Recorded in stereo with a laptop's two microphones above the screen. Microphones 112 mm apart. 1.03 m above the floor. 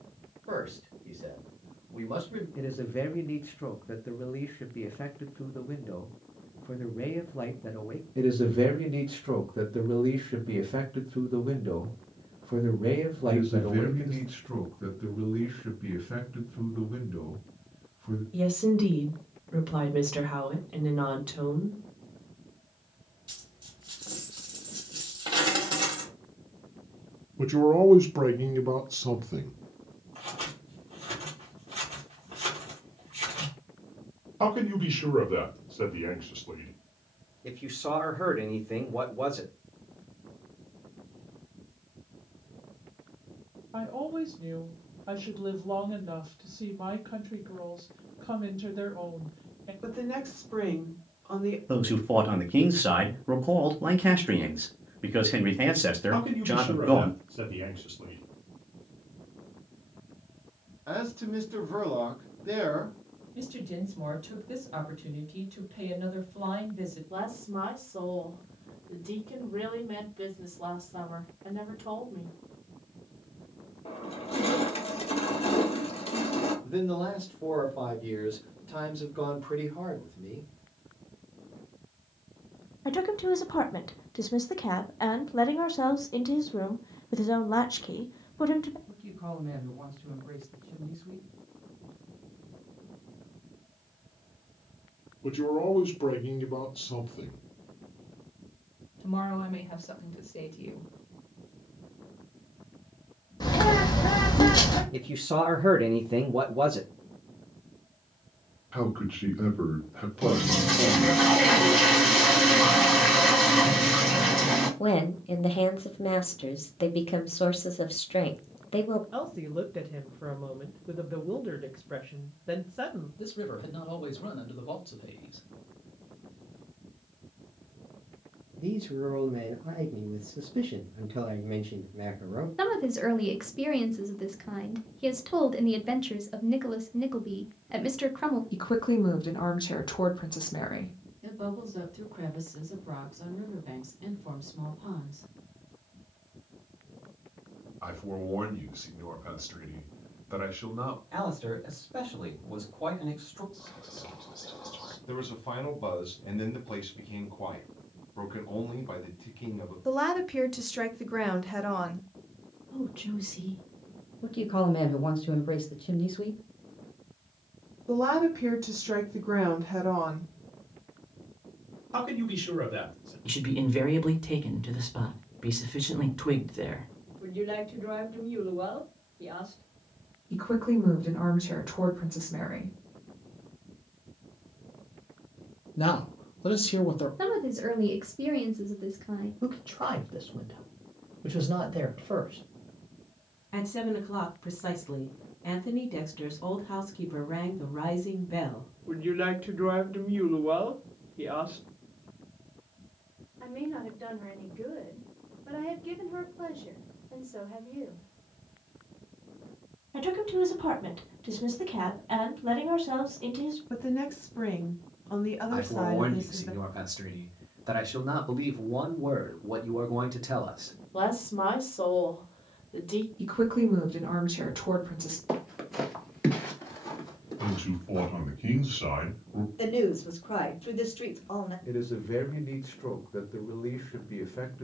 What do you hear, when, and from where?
0.5 s a man speaking: 85° right, 1.4 m
2.5 s a man speaking: 20° left (ahead or behind), 0.7 m
8.2 s a man speaking: 45° right (ahead or behind), 1.1 m
13.2 s a man speaking: 15° right (ahead or behind), 1.9 m
18.3 s a woman speaking: 10° right (ahead or behind), 1.2 m
23.3 s a dropped coin: 45° right (ahead or behind), 1.0 m
27.4 s a man speaking: 25° right (ahead or behind), 0.5 m
30.1 s scissors: 70° right (ahead or behind), 1.5 m
34.4 s a man speaking: 50° right (ahead or behind), 1.4 m
37.4 s a man speaking: 10° right (ahead or behind), 1.1 m
43.7 s a woman speaking: 35° right (ahead or behind), 1.1 m
49.8 s a woman speaking: 25° right (ahead or behind), 1.5 m
51.7 s a man speaking: 15° right (ahead or behind), 0.9 m
56.1 s a man speaking: 60° right (ahead or behind), 1.0 m
60.9 s a man speaking: 25° right (ahead or behind), 0.9 m
63.4 s a woman speaking: 80° right, 1.8 m
67.1 s a woman speaking: 60° right (ahead or behind), 1.5 m
73.8 s crushing: 65° left (ahead or behind), 0.8 m
76.6 s a man speaking: 20° right (ahead or behind), 1.6 m
82.8 s a woman speaking: 35° left (ahead or behind), 0.5 m
88.9 s a man speaking: 25° right (ahead or behind), 1.8 m
95.2 s a man speaking: 55° left (ahead or behind), 0.9 m
99.0 s a woman speaking: 65° left (ahead or behind), 0.8 m
103.4 s a bird: 40° left (ahead or behind), 0.7 m
104.9 s a man speaking: 50° right (ahead or behind), 0.5 m
108.7 s a man speaking: 15° right (ahead or behind), 1.4 m
110.2 s a toilet flushing: centre (ahead or behind), 1.3 m
114.8 s a woman speaking: 60° left (ahead or behind), 0.6 m
119.1 s a woman speaking: 10° right (ahead or behind), 0.6 m
123.2 s a man speaking: 60° left (ahead or behind), 0.9 m
128.6 s a man speaking: 60° right (ahead or behind), 0.6 m
132.6 s a woman speaking: 5° right (ahead or behind), 0.7 m
138.5 s a woman speaking: 45° left (ahead or behind), 0.6 m
141.2 s a woman speaking: 80° right, 1.8 m
147.8 s a man speaking: 20° right (ahead or behind), 1.2 m
151.1 s a man speaking: 30° right (ahead or behind), 1.6 m
153.5 s whispering: 5° left (ahead or behind), 0.6 m
155.1 s a man speaking: 55° left (ahead or behind), 1.1 m
159.8 s a woman speaking: centre (ahead or behind), 0.7 m
162.7 s a woman speaking: 15° right (ahead or behind), 1.6 m
164.2 s a man speaking: 50° left (ahead or behind), 0.9 m
167.9 s a woman speaking: 30° right (ahead or behind), 0.8 m
171.9 s a man speaking: 35° right (ahead or behind), 1.6 m
173.2 s a man speaking: 5° right (ahead or behind), 1.1 m
177.2 s a woman speaking: 35° right (ahead or behind), 1.3 m
180.3 s a woman speaking: centre (ahead or behind), 1.0 m
185.8 s a man speaking: 60° left (ahead or behind), 0.6 m
187.2 s a woman speaking: 30° right (ahead or behind), 0.5 m
189.4 s a man speaking: 40° right (ahead or behind), 1.1 m
193.5 s a woman speaking: 25° left (ahead or behind), 1.2 m
198.9 s a woman speaking: 15° right (ahead or behind), 1.0 m
203.4 s a woman speaking: 20° right (ahead or behind), 1.4 m
209.9 s a woman speaking: 65° right (ahead or behind), 1.7 m
213.7 s a woman speaking: 15° left (ahead or behind), 1.1 m
215.5 s a man speaking: 35° right (ahead or behind), 1.1 m
220.9 s a woman speaking: 55° left (ahead or behind), 1.0 m
223.2 s a woman speaking: 45° right (ahead or behind), 1.2 m
225.3 s footsteps: 10° right (ahead or behind), 1.2 m; by 228.1 s 50° left (ahead or behind), 1.4 m
227.4 s a man speaking: 80° right, 1.7 m
229.6 s a woman speaking: 60° left (ahead or behind), 1.0 m
231.7 s a man speaking: 25° left (ahead or behind), 0.8 m